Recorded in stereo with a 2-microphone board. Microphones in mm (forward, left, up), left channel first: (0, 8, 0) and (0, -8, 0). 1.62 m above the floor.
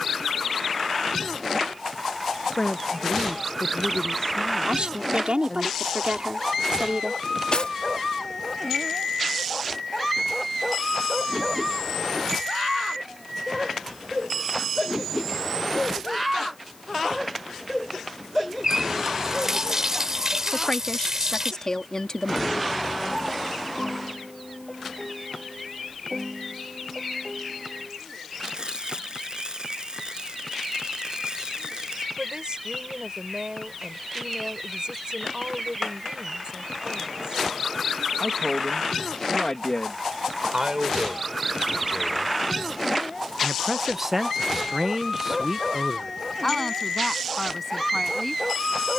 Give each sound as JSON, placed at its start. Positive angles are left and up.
{"t": 2.6, "sound": "a woman speaking", "side_deg": 45}
{"t": 4.7, "sound": "a woman speaking", "side_deg": -80}
{"t": 7.2, "sound": "cutlery clinking", "side_deg": 60}
{"t": 18.6, "sound": "a running tap", "side_deg": -35}
{"t": 20.5, "sound": "a woman speaking", "side_deg": 40}
{"t": 23.8, "sound": "a piano", "side_deg": 15}
{"t": 28.4, "sound": "frying", "side_deg": -50}
{"t": 32.2, "sound": "a woman speaking", "side_deg": -50}
{"t": 38.2, "sound": "a man speaking", "side_deg": 35}
{"t": 40.5, "sound": "a man speaking", "side_deg": -60}
{"t": 43.4, "sound": "a man speaking", "side_deg": -15}
{"t": 46.4, "sound": "a woman speaking", "side_deg": 5}